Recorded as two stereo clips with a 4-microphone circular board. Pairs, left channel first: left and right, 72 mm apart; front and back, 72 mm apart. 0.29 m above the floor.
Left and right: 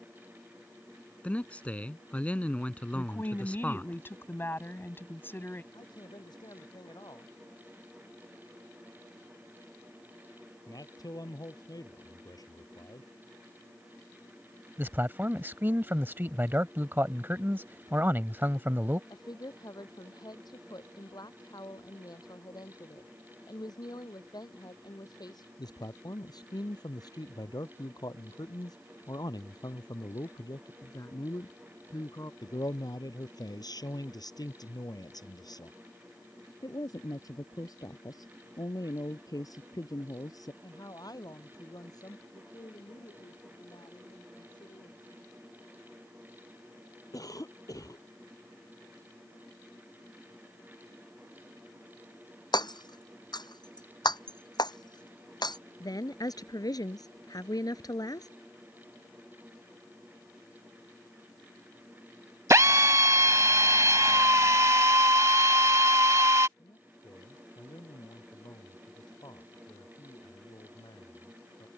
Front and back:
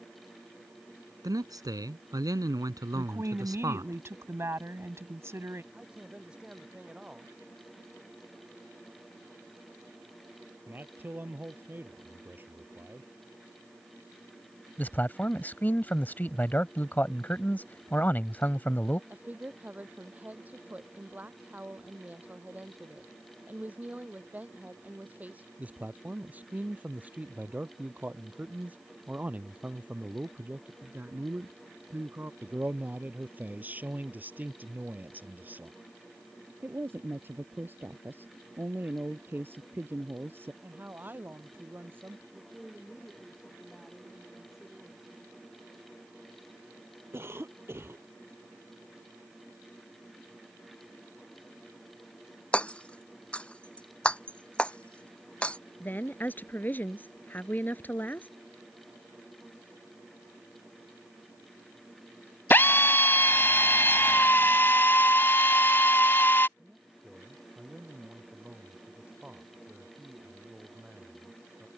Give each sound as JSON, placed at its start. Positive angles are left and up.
{"t": 1.2, "sound": "a man speaking", "azimuth_deg": 160}
{"t": 3.0, "sound": "a woman speaking", "azimuth_deg": 140}
{"t": 5.7, "sound": "a man speaking", "azimuth_deg": 105}
{"t": 10.7, "sound": "a man speaking", "azimuth_deg": 120}
{"t": 14.8, "sound": "a man speaking", "azimuth_deg": -45}
{"t": 19.1, "sound": "a woman speaking", "azimuth_deg": 115}
{"t": 25.6, "sound": "a man speaking", "azimuth_deg": 110}
{"t": 30.8, "sound": "a man speaking", "azimuth_deg": 120}
{"t": 32.4, "sound": "a man speaking", "azimuth_deg": 115}
{"t": 36.6, "sound": "a woman speaking", "azimuth_deg": 120}
{"t": 40.6, "sound": "a woman speaking", "azimuth_deg": 120}
{"t": 42.3, "sound": "a woman speaking", "azimuth_deg": 95}
{"t": 47.1, "sound": "a cough", "azimuth_deg": 125}
{"t": 52.5, "sound": "hammering", "azimuth_deg": 75}
{"t": 55.8, "sound": "a woman speaking", "azimuth_deg": 65}
{"t": 62.5, "sound": "a drill", "azimuth_deg": -50}
{"t": 66.6, "sound": "a man speaking", "azimuth_deg": 105}